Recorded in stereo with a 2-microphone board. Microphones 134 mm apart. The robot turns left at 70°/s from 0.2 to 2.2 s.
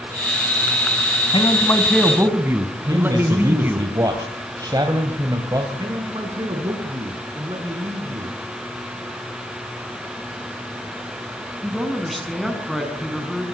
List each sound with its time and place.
1.3 s a man speaking: 45° left, 3 m; by 3.8 s 15° right, 3 m
2.8 s a man speaking: 30° right (ahead or behind), 2.5 m
5.8 s a man speaking: 30° right (ahead or behind), 4.5 m
11.6 s a man speaking: centre (ahead or behind), 5 m